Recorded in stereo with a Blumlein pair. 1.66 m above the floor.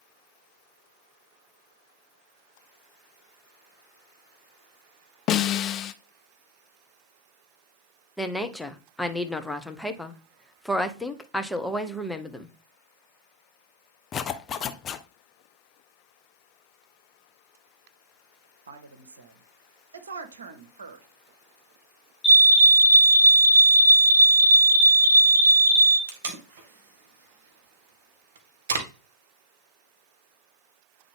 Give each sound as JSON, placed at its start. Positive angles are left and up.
{"t": 5.3, "sound": "a snare drum", "azimuth_deg": 35, "distance_m": 0.5}
{"t": 8.2, "sound": "a woman speaking", "azimuth_deg": 5, "distance_m": 0.9}
{"t": 14.1, "sound": "a zipper", "azimuth_deg": 25, "distance_m": 0.6}
{"t": 18.7, "sound": "a woman speaking", "azimuth_deg": -70, "distance_m": 1.1}
{"t": 22.2, "sound": "a fire alarm", "azimuth_deg": 30, "distance_m": 1.6}
{"t": 26.1, "sound": "tape being pulled", "azimuth_deg": -55, "distance_m": 1.4}